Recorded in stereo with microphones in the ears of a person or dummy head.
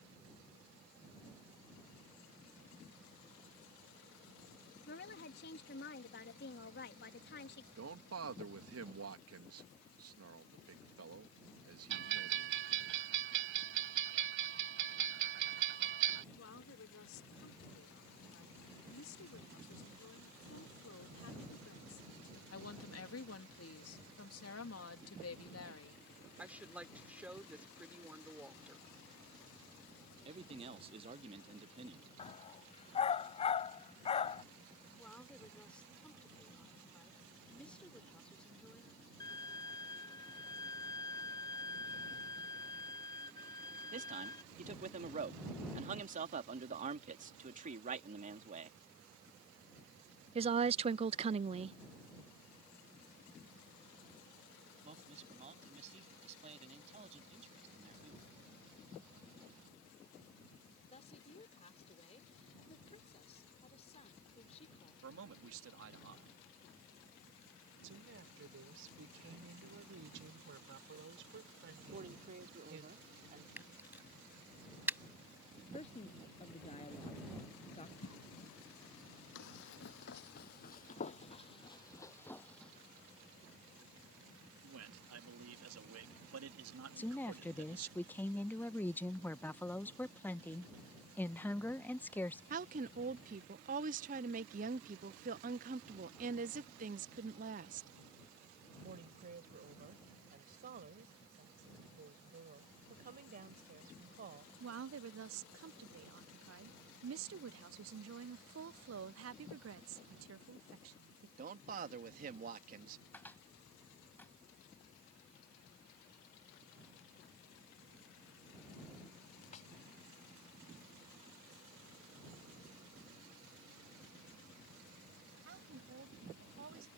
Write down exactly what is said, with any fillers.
Marilla had changed her mind about it being all right by the time she... Don't bother with him, Watkins, snarled the big fellow as he noticed. While they were thus Mister Williams was enjoying full flow of happy friends. I want them everyone, please, from Sarah Maud to baby Larry. I should like to show this pretty one to Walter. Everything else is argument and opinion. While they were thus comfortably occupied, Mister Woodhouse was enjoying This time, he took with him a rope and hung himself up under the armpits to a tree right in the man's way. His eyes twinkled cunningly. Both Mister Malt and Miss Heath displayed an intelligent interest in their food. Bessie Dew passed away, and the princess had a son whom she called. For a moment, we stood eye to eye. Soon after this, we came into a region where buffaloes were friendly. Morning prayers were over. Persons of the dialogue. Doctor. Went, I believe, as a wig, but it is not. Soon after this, we came into a region where buffaloes were plenty, in hunger and scarcity. How can old people always try to make young people feel uncomfortable and as if things couldn't last? Morning prayers were over, and scholars, Saxon closed the door, were coming downstairs from hall. While they were thus comfortably occupied, Mister Woodhouse was enjoying a full flow of happy regrets and tearful affection. Don't bother with him, Watkins. How can old people always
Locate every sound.
4.9 s a woman speaking: 50° left (ahead or behind)
7.8 s a man speaking: 65° right (ahead or behind)
11.9 s a bell: 75° right (ahead or behind)
16.3 s a woman speaking: 75° left (ahead or behind)
22.5 s a woman speaking: 70° left (ahead or behind)
26.4 s a woman speaking: 5° right (ahead or behind)
30.2 s a man speaking: 25° right (ahead or behind)
32.2 s a dog barking: 30° left (ahead or behind)
35.0 s a woman speaking: 5° left (ahead or behind)
39.2 s a violin: 15° left (ahead or behind)
43.9 s a man speaking: 40° right (ahead or behind)
50.4 s a woman speaking: 30° right (ahead or behind)
54.8 s a man speaking: 40° right (ahead or behind)
60.9 s a woman speaking: 30° left (ahead or behind)
65.0 s a man speaking: 80° right
67.8 s a woman speaking: 70° right (ahead or behind)
71.9 s a woman speaking: 40° right (ahead or behind)
73.6 s a camera shutter: 10° right (ahead or behind)
75.7 s a man speaking: 30° left (ahead or behind)
78.0 s a cough: 85° left
79.3 s running footsteps: 70° left (ahead or behind); by 82.7 s 5° left (ahead or behind)
84.6 s a man speaking: 85° right
87.0 s a woman speaking: 10° left (ahead or behind)
92.5 s a woman speaking: 35° right (ahead or behind)
98.8 s a woman speaking: 45° right (ahead or behind)
104.6 s a woman speaking: 65° right (ahead or behind)
111.4 s a man speaking: 50° right (ahead or behind)
113.1 s a cupboard door: 10° left (ahead or behind)
119.5 s a snare drum: 35° left (ahead or behind)
125.5 s a woman speaking: 75° right (ahead or behind)